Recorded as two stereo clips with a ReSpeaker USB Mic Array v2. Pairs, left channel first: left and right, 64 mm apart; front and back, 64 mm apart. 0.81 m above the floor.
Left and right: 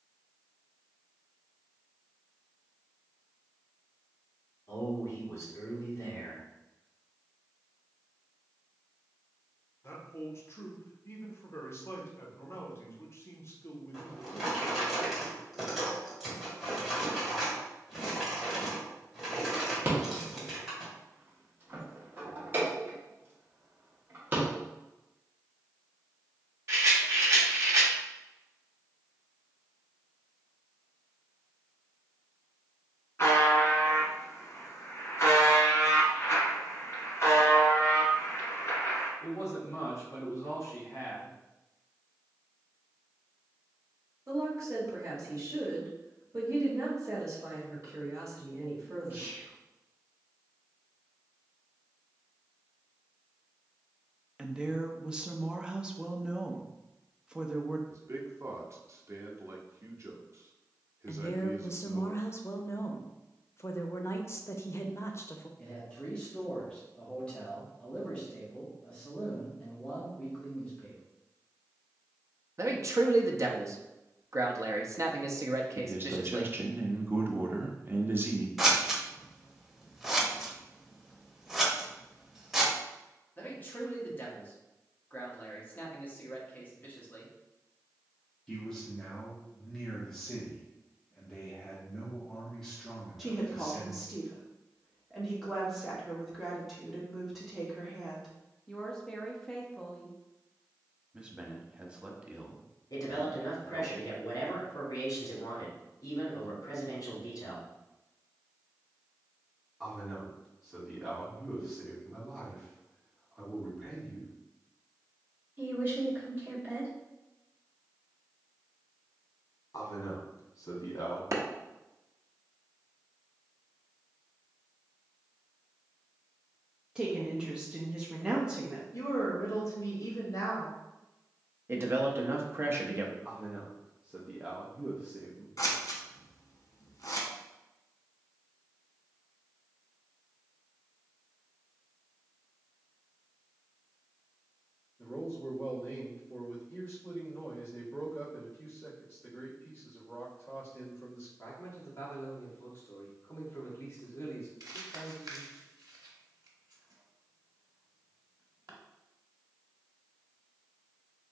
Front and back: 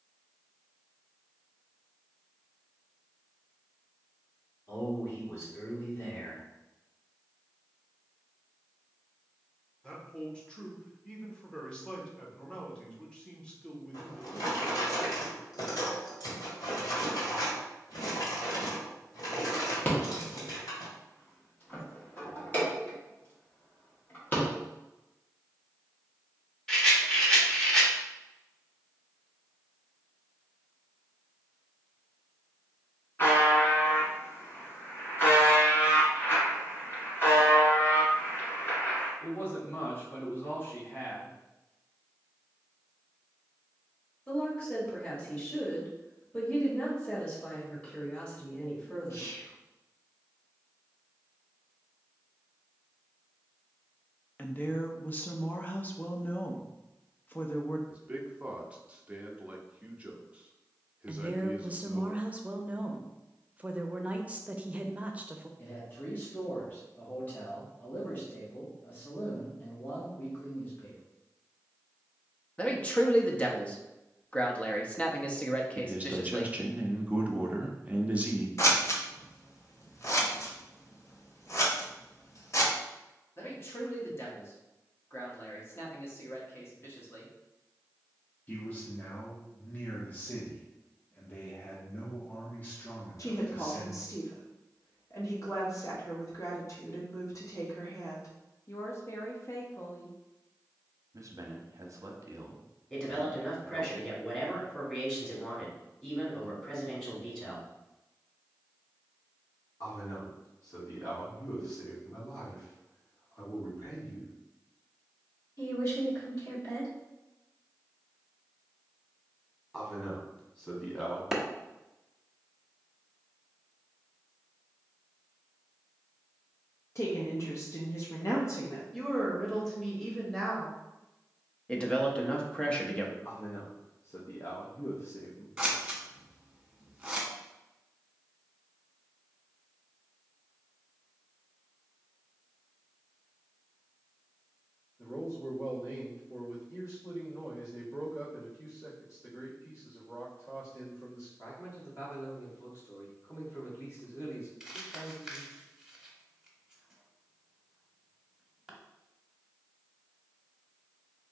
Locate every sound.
4.7 s a man speaking: 45° left, 1.8 m
9.8 s a man speaking: 70° left, 0.9 m
13.9 s a drawer: straight ahead, 1.7 m
19.9 s a rattle: 50° right, 1.1 m
26.7 s a rattle: 75° right, 1.1 m
33.2 s a buzzer: 50° left, 1.4 m
39.2 s a man speaking: 55° left, 1.3 m
44.3 s a woman speaking: 55° right, 1.5 m
49.1 s whispering: 35° right, 1.7 m
54.4 s a woman speaking: 30° right, 0.5 m
57.9 s a man speaking: 115° right, 0.7 m
61.1 s a woman speaking: 120° left, 0.5 m
65.6 s a man speaking: 30° left, 0.9 m
72.6 s a man speaking: 65° right, 0.6 m
75.8 s a man speaking: 125° right, 0.6 m
78.6 s scissors: 5° right, 0.7 m
83.4 s a man speaking: 35° left, 1.1 m
88.5 s a man speaking: 15° left, 0.9 m
93.2 s a woman speaking: 5° right, 1.5 m
98.7 s a woman speaking: 10° left, 0.7 m
101.1 s a man speaking: 160° right, 0.8 m
102.9 s a man speaking: 75° left, 2.0 m
109.8 s a man speaking: 5° right, 1.9 m
115.6 s a woman speaking: 30° right, 1.6 m
119.7 s a man speaking: 80° left, 1.4 m
121.3 s a clap: 100° right, 0.7 m
127.0 s a woman speaking: 20° right, 0.6 m
128.9 s a woman speaking: 85° left, 0.9 m
131.7 s a man speaking: 65° right, 0.7 m
133.2 s a man speaking: 25° right, 0.6 m
135.6 s scissors: 105° left, 1.0 m
145.0 s a man speaking: 20° left, 1.7 m
151.4 s a man speaking: 40° left, 1.4 m
154.6 s crumpling: 100° right, 1.0 m